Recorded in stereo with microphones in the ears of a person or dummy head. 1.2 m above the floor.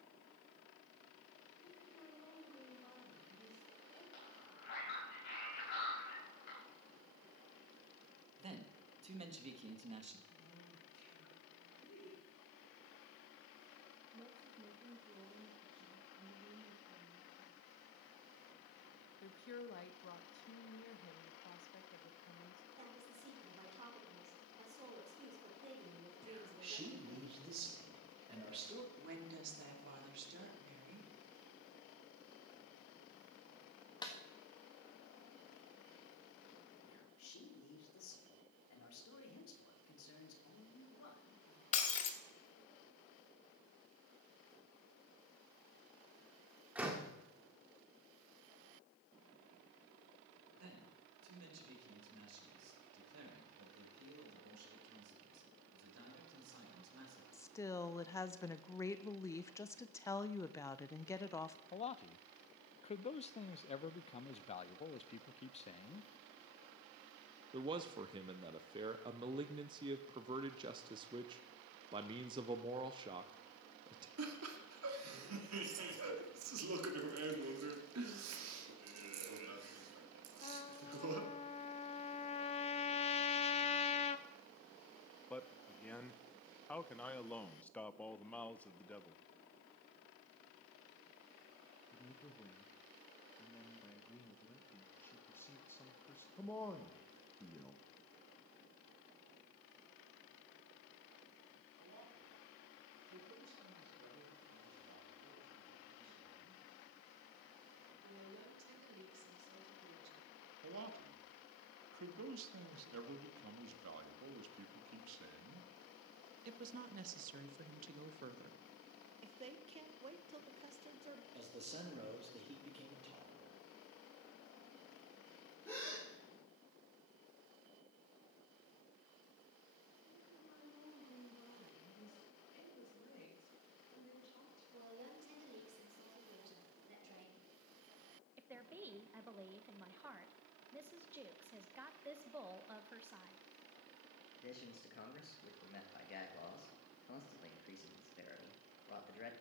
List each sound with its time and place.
1.6 s a woman speaking: 20° left (ahead or behind), 7 m
4.1 s a man speaking: 55° left (ahead or behind), 6 m
8.4 s a man speaking: 30° right (ahead or behind), 1.4 m
10.3 s a woman speaking: 70° left (ahead or behind), 9 m
14.1 s a woman speaking: 20° right (ahead or behind), 1.6 m
19.2 s a woman speaking: 60° left (ahead or behind), 0.9 m
22.8 s a woman speaking: 30° right (ahead or behind), 3 m
26.2 s a man speaking: 25° right (ahead or behind), 5.5 m
28.9 s a woman speaking: 60° right (ahead or behind), 3.5 m
34.0 s a clap: 20° left (ahead or behind), 1.8 m
36.8 s a man speaking: 75° left (ahead or behind), 2.5 m
41.7 s breaking glass: 35° left (ahead or behind), 1.2 m
46.8 s a door slam: 10° right (ahead or behind), 1.8 m
50.5 s a man speaking: 90° right, 5 m
57.3 s a woman speaking: 15° left (ahead or behind), 0.6 m
61.7 s a man speaking: 30° left (ahead or behind), 0.5 m
67.5 s a man speaking: 20° right (ahead or behind), 0.6 m
74.2 s laughter: 90° right, 2 m
80.4 s a trumpet: 30° left (ahead or behind), 0.6 m
85.3 s a man speaking: 5° left (ahead or behind), 0.5 m
91.9 s a man speaking: 10° left (ahead or behind), 0.9 m
96.4 s a man speaking: 10° left (ahead or behind), 1.1 m
101.8 s a man speaking: 80° right, 5.5 m
108.0 s a woman speaking: 60° right (ahead or behind), 4.5 m
110.6 s a man speaking: 75° right (ahead or behind), 1.5 m
116.5 s a woman speaking: 40° right (ahead or behind), 1.0 m
119.2 s a woman speaking: 30° right (ahead or behind), 0.9 m
121.3 s a man speaking: 30° right (ahead or behind), 2.5 m
125.7 s a gasp: 10° left (ahead or behind), 5 m
130.1 s a woman speaking: 65° left (ahead or behind), 8 m
134.7 s a woman speaking: 65° right (ahead or behind), 5.5 m
138.4 s a woman speaking: 10° right (ahead or behind), 1.0 m
144.4 s a man speaking: 45° left (ahead or behind), 2 m